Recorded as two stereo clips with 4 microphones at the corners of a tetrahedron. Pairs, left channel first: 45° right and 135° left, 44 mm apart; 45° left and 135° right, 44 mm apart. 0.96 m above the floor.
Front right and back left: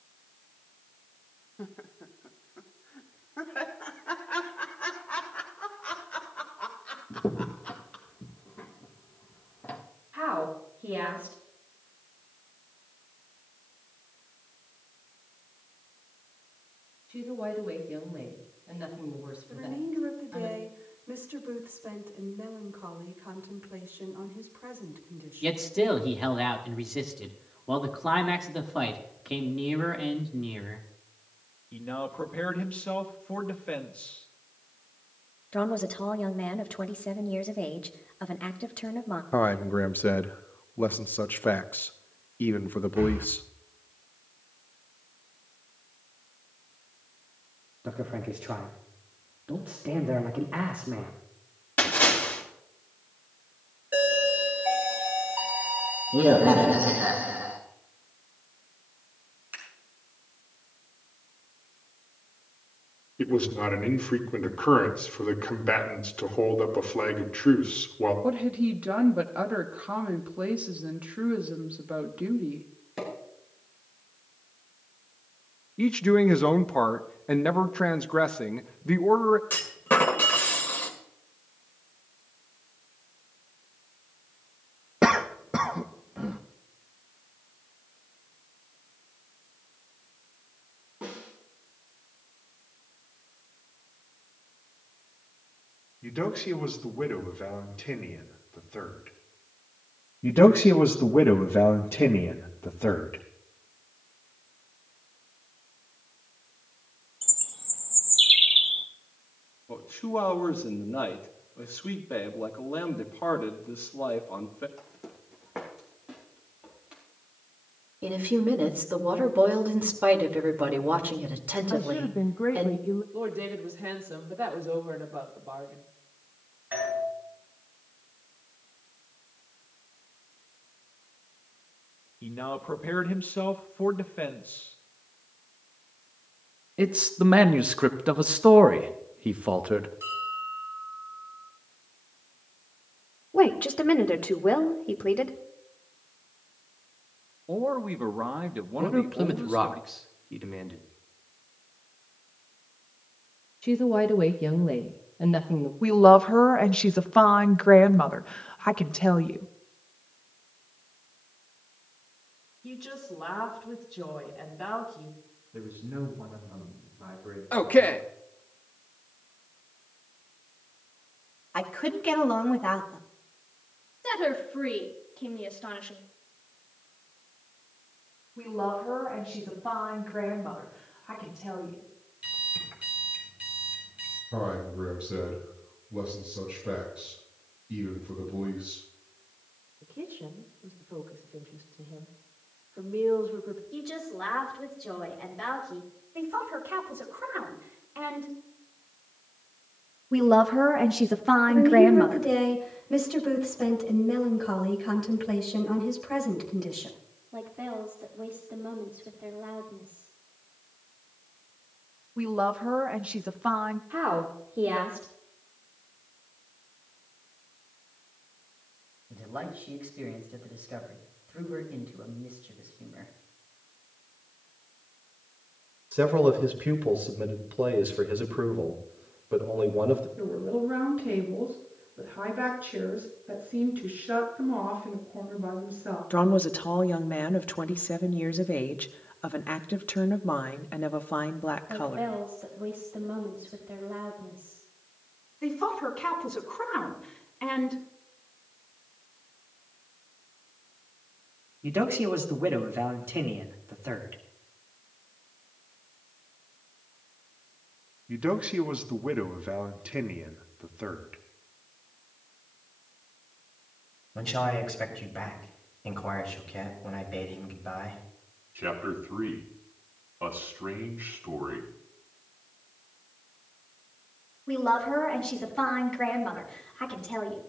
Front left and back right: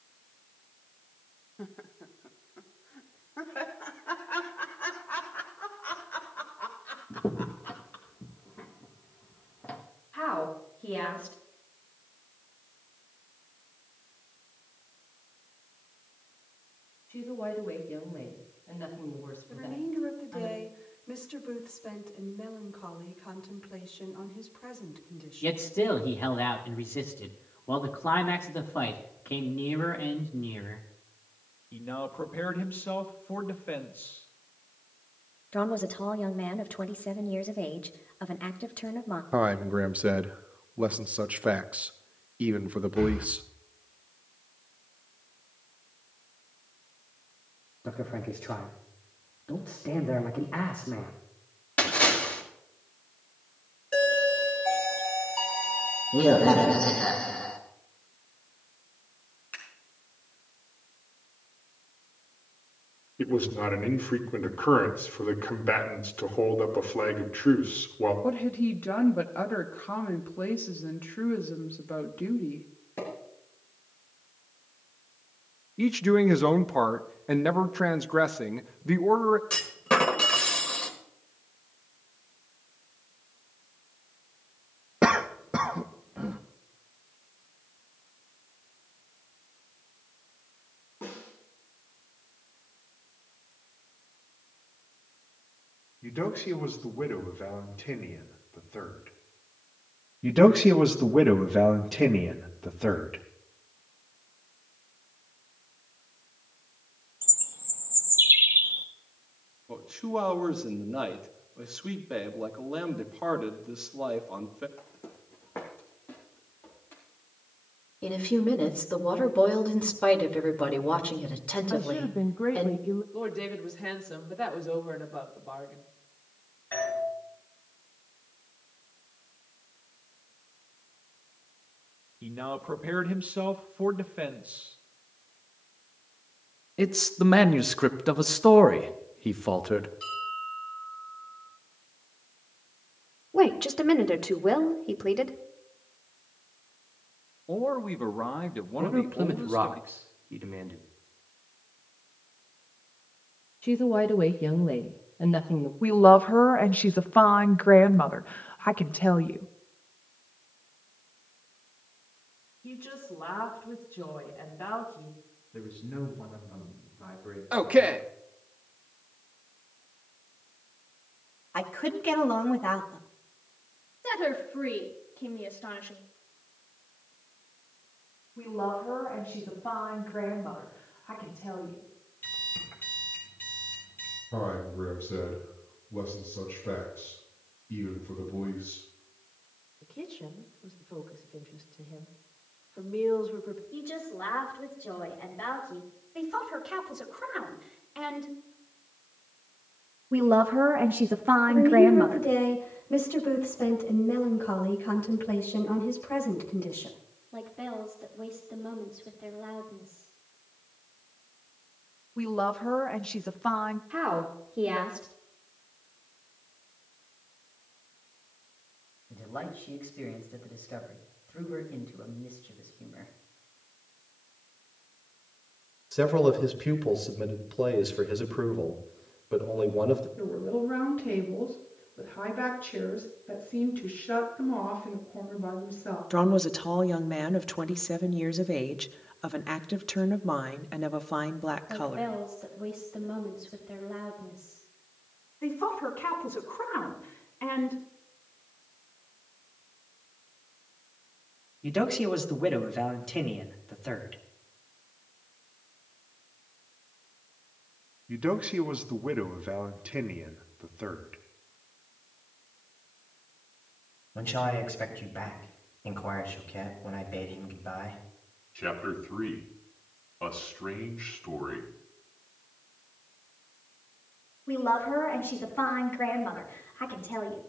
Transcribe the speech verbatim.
How? He asked. She's a wide-awake young lady, and nothing the worse for that. The remainder of the day, Mister Booth spent in melancholy contemplation on his present condition. Yet still he held out and resisted, while the climax of the fight came nearer and nearer. He now prepared himself for defense. Don was a tall young man of twenty-seven years of age, of an active turn of mind. Fine, Graham said. Lessons such facts, even for the police. Doctor Frankie's trying. Don't stand there like an ass, man. You don't have another cup. It was not an infrequent occurrence for the combatants to hold up a flag of truce while... What had he done but utter commonplaces and truisms about duty? Each doing his own part and never transgressing, the order... Eudoxia was the widow of Valentinian the Third. Eudoxia was the widow of Valentinian the Third. About two hours in the night, my sweet babe, like a lamb, departed this life on fa- In a few minutes, the water boiled in spite of everybody watching it attentively. I should have been greatly... And Lord David was handsome, but that was over and above the bargain. He now prepared himself for defense. It's the manuscript of a story, he faltered. Wait just a minute or two, Will, he pleaded. Or we've arrived at one what of the Plymouth Rocks, he demanded. She's a wide-awake young lady, and nothing... We love her, and she's a fine grandmother, I can tell you. He just laughed with joy, and thou, Keith... There was no one among them, my brave... Okay. I couldn't get along without them. Set her free, came the astonishing. We love her, and she's a fine grandmother, I can tell you. Fine, Graham said. Lessons such facts, even for the police. The kitchen was the focus of interest to him. Her meals were prepared. He just laughed with joy, and Balky, they thought her cap was a crown, and... We love her, and she's a fine grandmother. The day, Mister Booth spent in melancholy contemplation on his present condition. Like bells that waste the moments with their loudness. We love her, and she's a fine... How? He asked. The delight she experienced at the discovery threw her into a mischievous humor. Several of his pupils submitted plays for his approval, but only one of them... There were little round tables with high-backed chairs that seemed to shut them off in a corner by themselves. Drawn was a tall young man of twenty-seven years of age, of an active turn of mind, and of a fine black like color. Bells that waste the moments with their loudness. They thought her cap was a crown, and... Eudoxia was the widow of Valentinian the Third. Eudoxia was the widow of Valentinian the Third. When shall I expect you back? Inquired Choquette when I bade him goodbye. Chapter three. A Strange Story. We love her, and she's a fine grandmother, I can tell you.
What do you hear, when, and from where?
1.6 s laughter: 10° right, 0.8 m; by 8.0 s 15° left, 5 m
7.1 s a crack: straight ahead, 1.2 m
10.1 s a woman speaking: 95° left, 5 m
17.1 s a woman speaking: 75° left, 7.5 m
19.5 s a woman speaking: 120° left, 2.5 m
25.4 s a man speaking: 55° left, 1.7 m
31.7 s a man speaking: 10° left, 1.1 m
35.5 s a woman speaking: 5° left, 1.0 m
39.3 s a man speaking: 80° right, 0.5 m
43.0 s breathing: 120° left, 2 m
47.8 s a man speaking: 90° left, 1.6 m
51.8 s a splash: 5° left, 2.5 m
53.9 s a doorbell: 115° left, 2 m
59.5 s scissors: 95° left, 5.5 m
63.2 s a man speaking: 15° left, 1.7 m
68.2 s a woman speaking: 85° left, 1.3 m
73.0 s a pop: 50° left, 5.5 m
75.8 s a man speaking: 45° right, 0.5 m
79.5 s a clunk: 15° right, 1.7 m
85.0 s a cough: 175° right, 0.6 m
91.0 s a snare drum: 75° left, 7 m
96.0 s a man speaking: 25° left, 2.5 m
100.2 s a man speaking: 40° right, 0.9 m
107.2 s a bird: 130° right, 0.9 m
109.7 s a man speaking: 60° right, 1.5 m
114.8 s footsteps: 40° left, 2.5 m; by 117.0 s 70° left, 4.5 m
118.0 s a woman speaking: 100° left, 1.8 m
121.7 s a woman speaking: 5° right, 0.5 m
123.1 s a woman speaking: 120° left, 2.5 m
126.7 s a doorbell: 90° left, 8 m
132.2 s a man speaking: 85° right, 0.6 m
136.8 s a man speaking: 130° left, 0.6 m
140.0 s a bell: 125° left, 7.5 m
143.3 s a woman speaking: 30° right, 1.0 m
147.5 s a man speaking: 100° left, 0.8 m
148.8 s a man speaking: 140° right, 1.3 m
153.6 s a woman speaking: 20° left, 0.6 m
155.8 s a woman speaking: 15° left, 0.5 m
162.6 s a woman speaking: 40° left, 5 m
165.5 s a man speaking: 100° left, 6.5 m
167.5 s a man speaking: 80° right, 0.9 m
171.5 s a woman speaking: 15° left, 1.4 m
174.0 s a woman speaking: 15° left, 1.8 m
178.4 s a woman speaking: 55° left, 5.5 m
182.2 s an alarm clock: 80° left, 4.5 m
184.3 s a man speaking: 70° left, 7.5 m
189.8 s a woman speaking: 120° left, 2.5 m
193.7 s a woman speaking: 45° left, 3 m
196.2 s a woman speaking: 145° left, 3 m
200.1 s a woman speaking: 140° right, 0.7 m
201.5 s a woman speaking: 45° left, 5 m
207.3 s a woman speaking: 135° left, 2.0 m
212.2 s a woman speaking: 105° left, 0.7 m
213.9 s a woman speaking: 165° left, 2 m
219.1 s a man speaking: 85° left, 4.5 m
225.9 s a man speaking: 145° left, 1.3 m
230.2 s a woman speaking: 90° left, 7 m
236.1 s a woman speaking: 35° right, 0.8 m
241.7 s a woman speaking: 140° left, 2.5 m
245.4 s a woman speaking: 30° left, 4.5 m
251.6 s a man speaking: 130° left, 1.7 m
258.1 s a man speaking: straight behind, 0.9 m
264.1 s a man speaking: 35° left, 2.5 m
268.6 s a man speaking: 110° left, 3 m
274.5 s a woman speaking: 30° left, 5.5 m